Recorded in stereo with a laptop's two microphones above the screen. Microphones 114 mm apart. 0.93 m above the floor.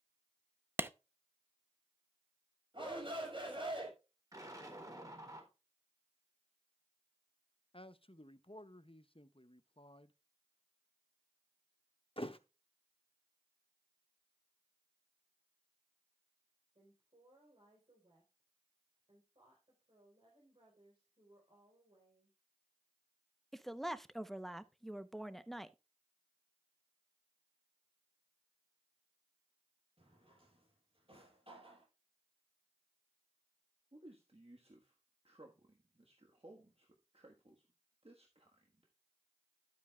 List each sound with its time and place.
0.8 s a clap: 20° right (ahead or behind), 0.6 m
2.7 s a shout: 50° right (ahead or behind), 5 m
4.3 s an explosion: 30° right (ahead or behind), 4 m
7.7 s a man speaking: 55° left (ahead or behind), 0.5 m
12.2 s a thud: 55° left (ahead or behind), 0.8 m
16.8 s a woman speaking: 60° right (ahead or behind), 4 m
23.5 s a woman speaking: 5° left (ahead or behind), 0.6 m
30.0 s a drawer: 55° right (ahead or behind), 8 m
33.9 s a man speaking: 65° right (ahead or behind), 1.3 m